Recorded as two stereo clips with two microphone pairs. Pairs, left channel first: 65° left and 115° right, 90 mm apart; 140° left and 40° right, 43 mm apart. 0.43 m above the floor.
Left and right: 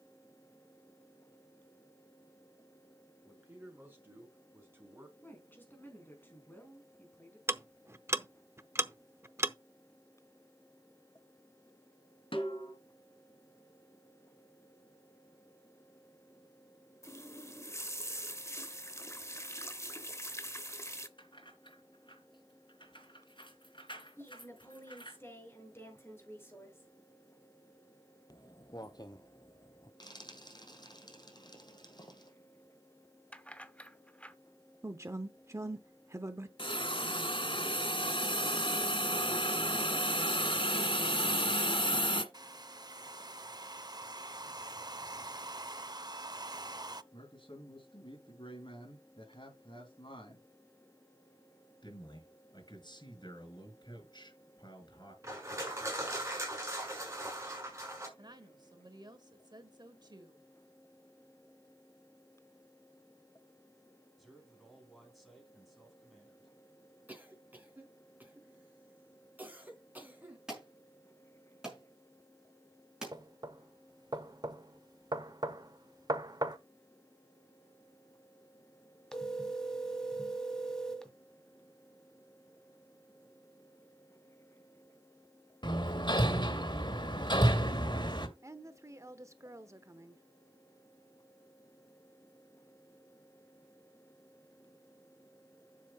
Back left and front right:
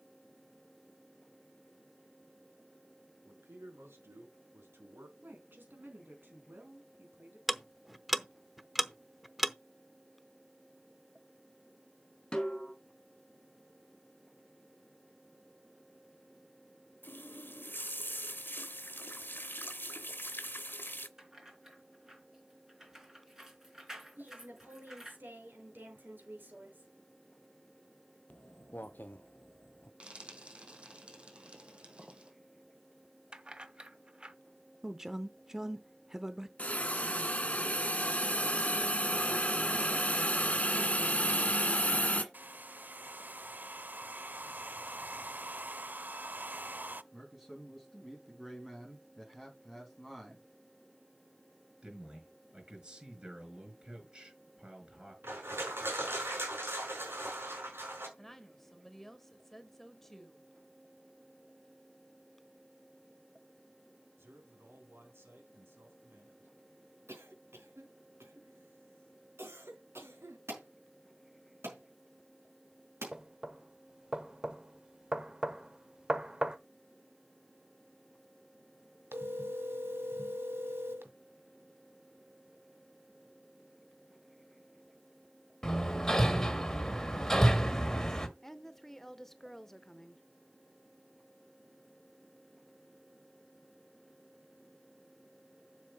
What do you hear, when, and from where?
3.2 s a man speaking: 45° right, 6 m; by 5.1 s 55° right, 4 m
5.2 s a woman speaking: 5° right, 4.5 m
7.5 s ticking: 125° right, 0.8 m
12.3 s a snare drum: 70° left, 3.5 m
17.0 s a running tap: 115° left, 1.0 m
21.2 s keys jangling: 40° left, 3.5 m
24.2 s a woman speaking: straight ahead, 7 m
28.3 s footsteps: 95° left, 0.6 m; by 29.9 s 105° left, 1.6 m
30.0 s frying: 25° left, 3 m
33.3 s keys jangling: straight ahead, 0.8 m
34.8 s a man speaking: 110° right, 0.8 m
36.6 s a hiss: 85° left, 1.6 m
42.3 s a hair dryer: 85° right, 0.6 m
47.1 s a man speaking: 45° left, 3 m
51.8 s a man speaking: 30° left, 4.5 m
55.2 s crushing: 60° right, 6 m
58.2 s a woman speaking: 140° right, 1.8 m
64.2 s a man speaking: 30° right, 4 m
67.1 s a cough: 45° right, 4 m
70.5 s an alarm: 35° right, 5.5 m
73.1 s knocking: 105° right, 1.1 m
79.1 s a phone ringing: 20° right, 1.9 m
85.6 s hammering: 65° left, 1.8 m
88.4 s a woman speaking: 145° right, 1.0 m